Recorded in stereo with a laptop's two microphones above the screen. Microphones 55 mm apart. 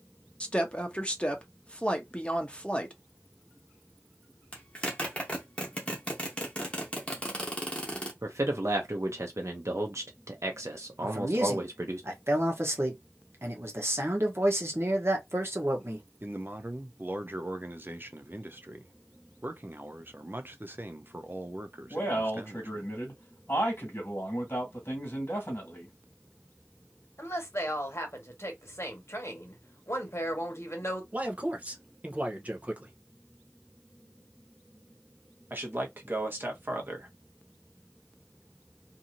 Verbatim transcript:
Step after step, flight beyond flight. For a fit of laughter which has been indulged to excess, almost always produced. I fell off asleep, and it was the sound of voices near that first awoke me. In the modern, larger organization of industry, working hours are much the same for all workers. Well, Trigger admitted, I could get along without the things indefinitely. Unless they all happen to take the same train, one pair won't even know... Why, of course, inquired Joe quickly. I should like to go a step farther.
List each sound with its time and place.
0.4 s a woman speaking: 20° left (ahead or behind), 0.9 m
4.5 s a zipper: 20° left (ahead or behind), 1.0 m
8.2 s a man speaking: 65° right (ahead or behind), 0.5 m
11.0 s a man speaking: 50° right (ahead or behind), 1.0 m
16.2 s a man speaking: 40° right (ahead or behind), 0.5 m
21.9 s a man speaking: 45° left (ahead or behind), 1.6 m
27.2 s a woman speaking: 55° left (ahead or behind), 1.3 m
31.1 s a man speaking: 25° right (ahead or behind), 0.8 m
35.5 s a man speaking: 40° right (ahead or behind), 1.2 m